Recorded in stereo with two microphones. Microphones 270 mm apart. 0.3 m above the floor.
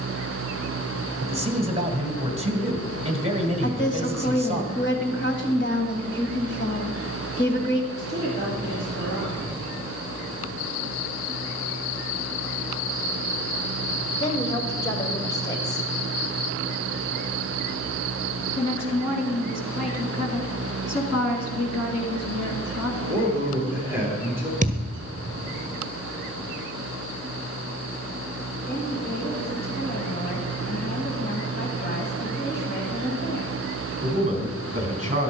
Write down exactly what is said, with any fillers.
The scenes about him were too new, and very many of the faces he saw, who had been crouching down under new control, gave a great spirit darkness for all. Then we helped each other with our sticks. The next morning he was quite recovered, so far as regarding his mere thought. Oh, and... Then he gave us a toy board and handed him likewise a dish with an affair. The woman that had charge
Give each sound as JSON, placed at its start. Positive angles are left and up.
{"t": 1.2, "sound": "a man speaking", "side_deg": -25, "distance_m": 1.9}
{"t": 3.6, "sound": "a woman speaking", "side_deg": 40, "distance_m": 1.5}
{"t": 7.9, "sound": "a woman speaking", "side_deg": 75, "distance_m": 6.5}
{"t": 14.2, "sound": "a woman speaking", "side_deg": 10, "distance_m": 1.5}
{"t": 18.6, "sound": "a woman speaking", "side_deg": 70, "distance_m": 2.5}
{"t": 23.1, "sound": "a man speaking", "side_deg": -10, "distance_m": 5.5}
{"t": 24.6, "sound": "a thud", "side_deg": -30, "distance_m": 1.5}
{"t": 28.7, "sound": "a woman speaking", "side_deg": 35, "distance_m": 2.0}
{"t": 34.0, "sound": "a man speaking", "side_deg": -30, "distance_m": 2.5}